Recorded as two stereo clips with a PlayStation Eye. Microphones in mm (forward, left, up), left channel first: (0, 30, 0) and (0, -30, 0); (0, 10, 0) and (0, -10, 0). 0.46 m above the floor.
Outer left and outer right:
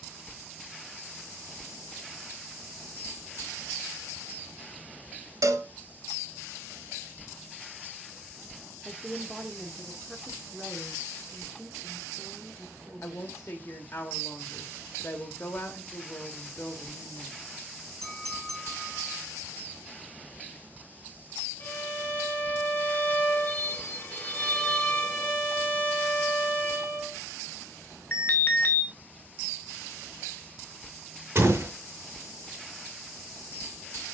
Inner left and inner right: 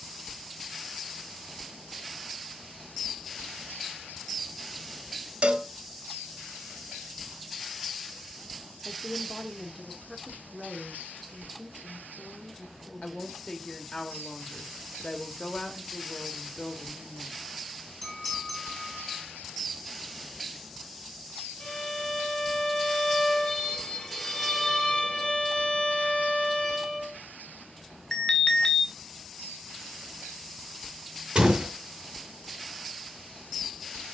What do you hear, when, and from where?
5.4 s a cowbell: 75° right (ahead or behind), 0.7 m
8.8 s a woman speaking: 5° right (ahead or behind), 0.9 m
13.0 s a woman speaking: 40° left (ahead or behind), 1.2 m
18.0 s a clink: 10° left (ahead or behind), 2.5 m
21.6 s a violin: 40° left (ahead or behind), 3 m
28.1 s an alarm: 40° left (ahead or behind), 1.5 m
31.4 s a door slam: 50° right (ahead or behind), 2.5 m